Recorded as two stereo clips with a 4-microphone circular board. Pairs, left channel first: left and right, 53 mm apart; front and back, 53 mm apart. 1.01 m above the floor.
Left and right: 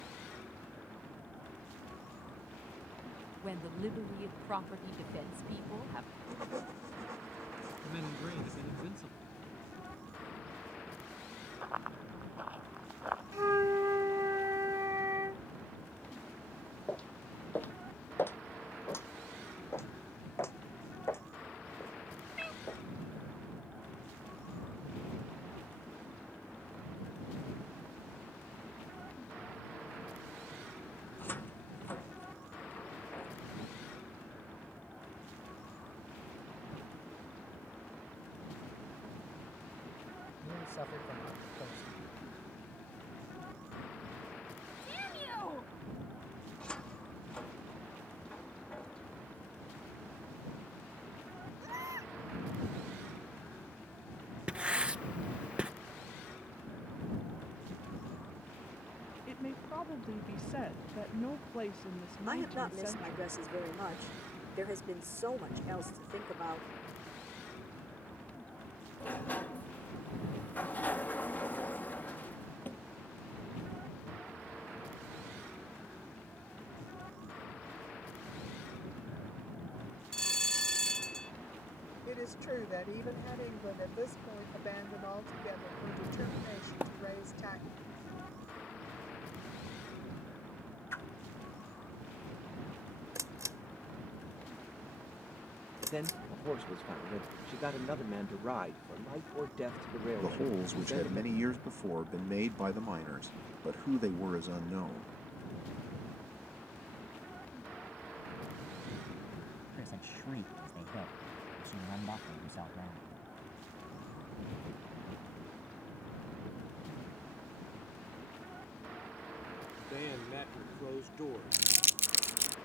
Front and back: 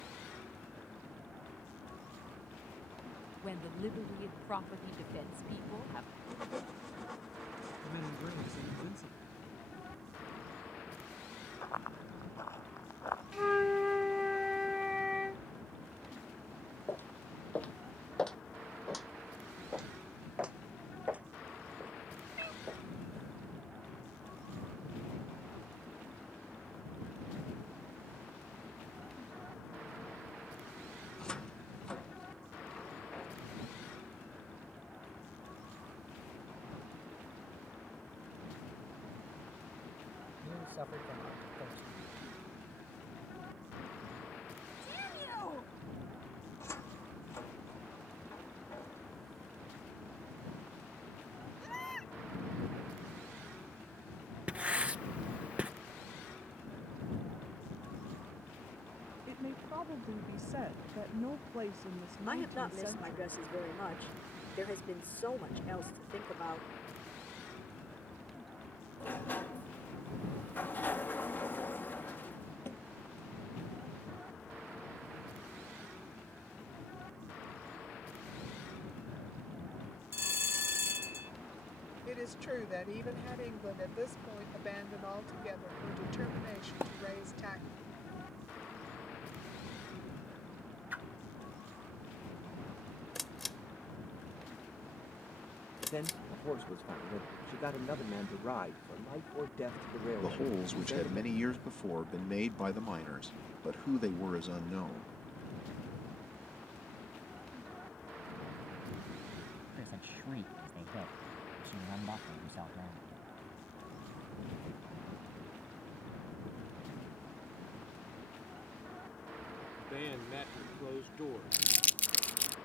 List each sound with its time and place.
3.4 s a woman speaking: 40° right
6.3 s writing: 95° right
7.8 s a man speaking: 15° right
11.6 s running footsteps: 30° right
13.3 s a flute: 100° right
16.9 s footsteps: 30° left; by 22.9 s 130° left
22.4 s a cat meowing: 175° right
31.2 s a cupboard door: 65° left
40.4 s a man speaking: 130° left
44.8 s a shout: 30° left
46.6 s a cupboard door: 20° left
51.6 s a baby crying: 80° right
54.5 s writing: 135° right
59.3 s a woman speaking: 165° left
62.3 s a woman speaking: 55° right
69.0 s a sliding door: 45° left
72.7 s a thud: 40° left
80.1 s a bell: 160° left
82.1 s a woman speaking: 95° left
86.8 s a splash: 140° right
90.9 s a whoosh: 125° left
93.2 s a camera shutter: 85° right
95.9 s a man speaking: 20° right
100.2 s a man speaking: 70° right
109.7 s a man speaking: 130° left
119.8 s a man speaking: 60° left
121.5 s crumpling: 50° right